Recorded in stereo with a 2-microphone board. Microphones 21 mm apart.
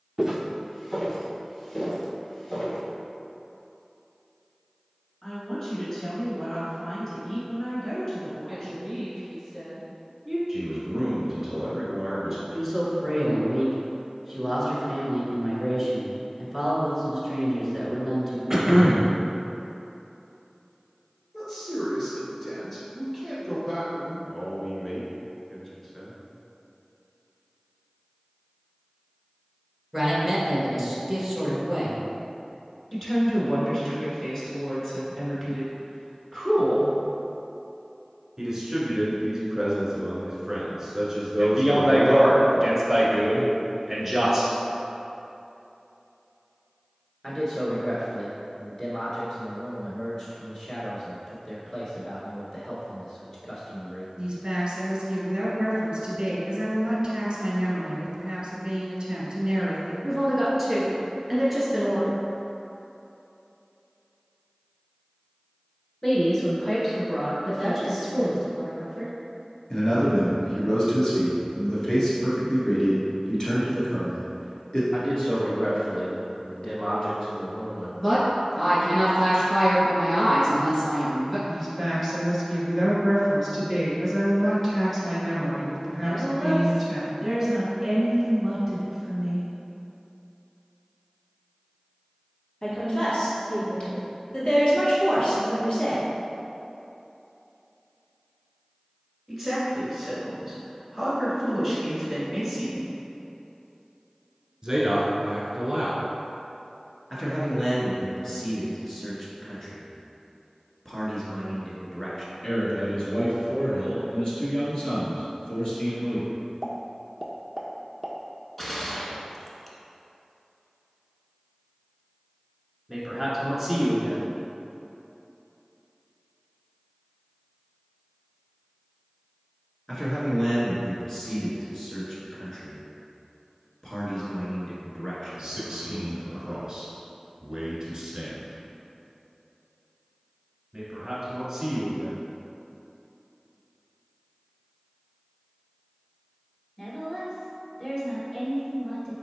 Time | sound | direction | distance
0.2 | footsteps | 20° right (ahead or behind) | 0.6 m
5.2 | a woman speaking | 25° left (ahead or behind) | 1.3 m
8.5 | a woman speaking | 15° left (ahead or behind) | 1.9 m
10.5 | a man speaking | 10° right (ahead or behind) | 1.2 m
12.5 | a man speaking | 10° left (ahead or behind) | 1.2 m
18.5 | throat clearing | 15° right (ahead or behind) | 0.8 m
21.3 | a woman speaking | 20° left (ahead or behind) | 1.9 m
24.3 | a man speaking | 15° left (ahead or behind) | 1.1 m
29.9 | a man speaking | 5° left (ahead or behind) | 1.3 m
32.9 | a woman speaking | 25° left (ahead or behind) | 1.7 m
38.4 | a man speaking | 20° right (ahead or behind) | 1.2 m
41.4 | a man speaking | centre (ahead or behind) | 1.3 m
47.2 | a man speaking | 35° left (ahead or behind) | 1.6 m
54.2 | a woman speaking | 35° right (ahead or behind) | 1.3 m
60.0 | a woman speaking | centre (ahead or behind) | 1.8 m
66.0 | a woman speaking | 30° left (ahead or behind) | 1.5 m
67.5 | a woman speaking | 15° left (ahead or behind) | 1.4 m
69.7 | a man speaking | 30° left (ahead or behind) | 1.5 m
74.9 | a man speaking | 50° left (ahead or behind) | 1.8 m
78.0 | a woman speaking | 15° left (ahead or behind) | 2.0 m
81.5 | a woman speaking | 20° left (ahead or behind) | 1.7 m
86.0 | a woman speaking | 15° right (ahead or behind) | 1.3 m
92.6 | a woman speaking | 55° left (ahead or behind) | 1.9 m
99.3 | a man speaking | 5° left (ahead or behind) | 1.8 m
104.6 | a man speaking | 30° right (ahead or behind) | 1.3 m
107.1 | a man speaking | 25° left (ahead or behind) | 1.4 m
112.4 | a man speaking | 50° left (ahead or behind) | 1.6 m
116.6 | a pop | 5° right (ahead or behind) | 0.7 m
118.6 | a gunshot | 20° left (ahead or behind) | 0.7 m
122.9 | a man speaking | 5° right (ahead or behind) | 1.1 m
129.9 | a man speaking | 35° left (ahead or behind) | 1.4 m
135.4 | a man speaking | 30° right (ahead or behind) | 1.2 m
140.7 | a man speaking | 15° right (ahead or behind) | 1.3 m
146.8 | a woman speaking | 35° left (ahead or behind) | 1.5 m